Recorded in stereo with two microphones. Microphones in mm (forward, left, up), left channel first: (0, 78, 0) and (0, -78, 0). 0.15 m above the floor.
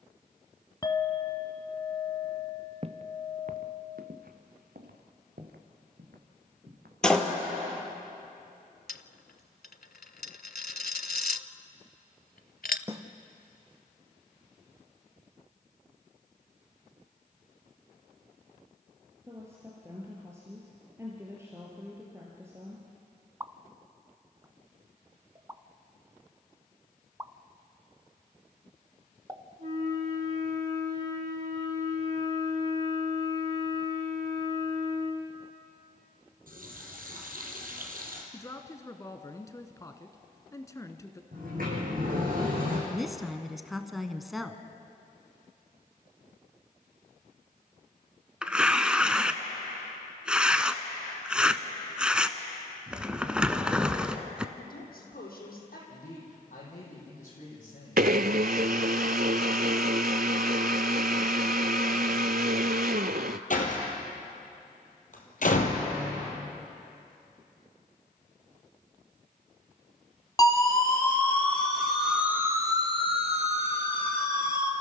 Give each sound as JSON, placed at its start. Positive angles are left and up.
{"t": 0.8, "sound": "a clink", "side_deg": 25, "distance_m": 1.4}
{"t": 2.8, "sound": "footsteps", "side_deg": -40, "distance_m": 0.9}
{"t": 7.0, "sound": "a door slam", "side_deg": 5, "distance_m": 2.5}
{"t": 8.9, "sound": "a dropped coin", "side_deg": 75, "distance_m": 0.6}
{"t": 12.9, "sound": "a snare drum", "side_deg": -25, "distance_m": 1.4}
{"t": 19.3, "sound": "a woman speaking", "side_deg": -15, "distance_m": 2.5}
{"t": 23.4, "sound": "a pop", "side_deg": -20, "distance_m": 0.6}
{"t": 29.6, "sound": "a flute", "side_deg": -45, "distance_m": 7.5}
{"t": 36.5, "sound": "a running tap", "side_deg": -65, "distance_m": 3.0}
{"t": 38.3, "sound": "a man speaking", "side_deg": 20, "distance_m": 1.4}
{"t": 41.3, "sound": "a sliding door", "side_deg": -65, "distance_m": 6.5}
{"t": 42.9, "sound": "a woman speaking", "side_deg": 0, "distance_m": 1.1}
{"t": 48.4, "sound": "tearing paper", "side_deg": -5, "distance_m": 0.8}
{"t": 54.5, "sound": "a woman speaking", "side_deg": 70, "distance_m": 6.0}
{"t": 55.9, "sound": "a man speaking", "side_deg": 55, "distance_m": 7.5}
{"t": 58.0, "sound": "a blender", "side_deg": -70, "distance_m": 0.5}
{"t": 63.5, "sound": "a door slam", "side_deg": 55, "distance_m": 3.0}
{"t": 70.4, "sound": "a siren", "side_deg": 20, "distance_m": 3.5}